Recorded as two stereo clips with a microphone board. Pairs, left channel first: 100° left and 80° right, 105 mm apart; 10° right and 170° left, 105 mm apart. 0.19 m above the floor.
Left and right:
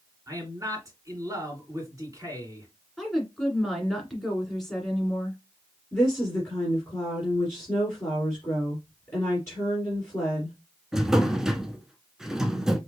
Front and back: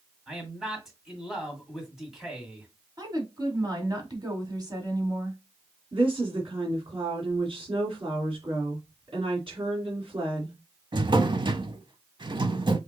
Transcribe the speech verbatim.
I am not in love with D K. I have a good mind not to go with her set anymore. This is the kind of cloud in which snow flowers grow, and I turned and fled.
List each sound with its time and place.
0.3 s a man speaking: 105° right, 1.9 m
3.0 s a woman speaking: 175° right, 1.8 m
5.9 s a woman speaking: 160° left, 2 m
10.9 s a drawer: 165° right, 0.6 m